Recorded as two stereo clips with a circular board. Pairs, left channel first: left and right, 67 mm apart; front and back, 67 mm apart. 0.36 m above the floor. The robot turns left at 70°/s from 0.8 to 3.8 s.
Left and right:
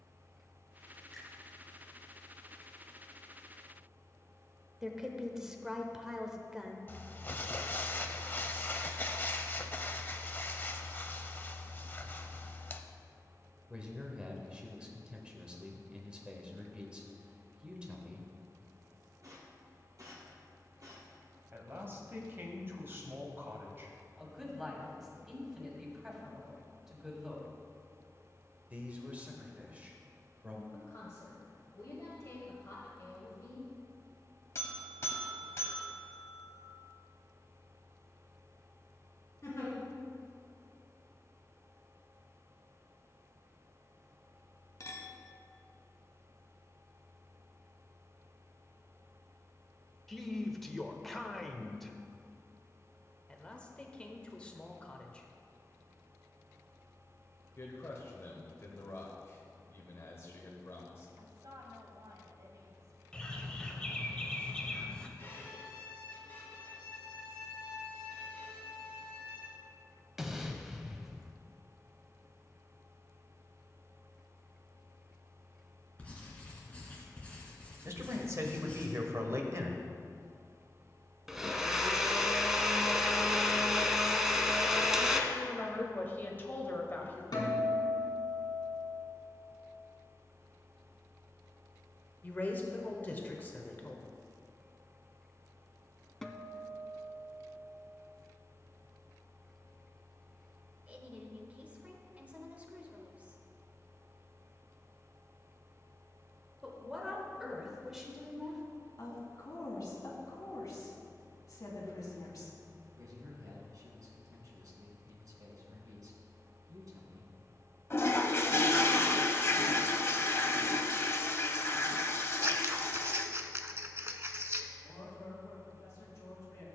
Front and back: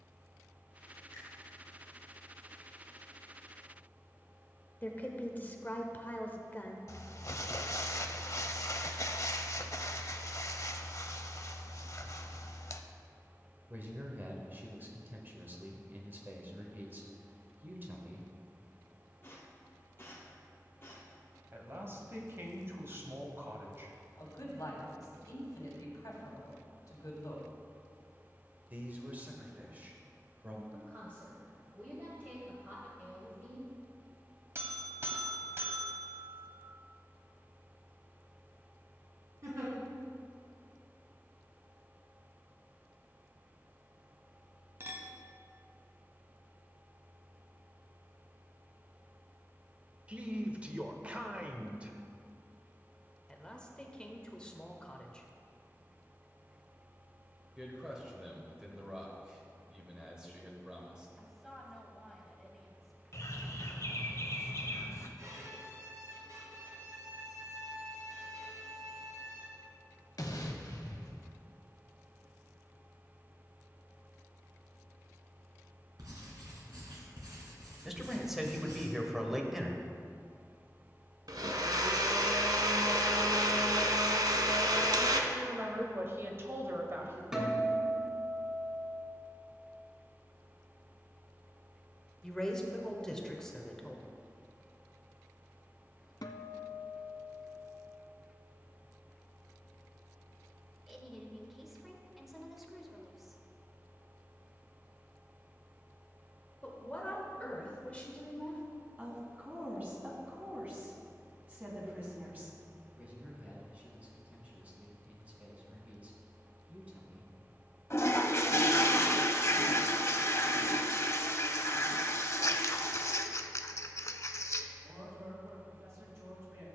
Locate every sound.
1.1 s a finger snap: 5° left, 2 m; by 1.3 s 10° right, 2 m
4.8 s a woman speaking: 20° right, 0.9 m
6.9 s crumpling: 35° left, 0.6 m
13.7 s a man speaking: 150° right, 1.2 m
19.2 s a rattle: 55° right, 2.5 m
21.5 s a man speaking: 135° right, 1.6 m
24.2 s a man speaking: 5° right, 2.5 m
28.7 s a man speaking: 140° right, 1.2 m
30.7 s a woman speaking: 125° left, 1.6 m
34.5 s a buzzer: 135° left, 1.4 m
39.4 s a giggle: 140° left, 3 m
44.8 s a clink: 130° left, 1.1 m
50.1 s a man speaking: 175° left, 0.8 m
53.3 s a man speaking: 50° left, 0.9 m
57.6 s a man speaking: 105° left, 1.0 m
61.2 s a woman speaking: 90° right, 1.8 m
63.1 s a bird: 20° left, 1.0 m
65.2 s a violin: 150° left, 2.5 m
70.2 s an explosion: 5° right, 0.9 m
76.0 s writing: 160° left, 2.5 m
77.8 s a man speaking: 100° right, 1.2 m
81.3 s a blender: 170° right, 0.9 m
85.3 s a woman speaking: 145° left, 1.2 m
87.3 s a guitar: 100° left, 2.5 m
92.2 s a woman speaking: 70° left, 1.1 m
96.2 s a guitar: 10° left, 0.7 m
100.9 s a woman speaking: 95° right, 1.1 m
106.6 s a woman speaking: 15° right, 1.3 m
109.0 s a woman speaking: 120° left, 2.5 m
113.0 s a man speaking: 115° right, 3 m
117.9 s a toilet flushing: 45° left, 0.7 m
122.3 s scissors: 40° right, 0.6 m
124.8 s a man speaking: 135° left, 3.5 m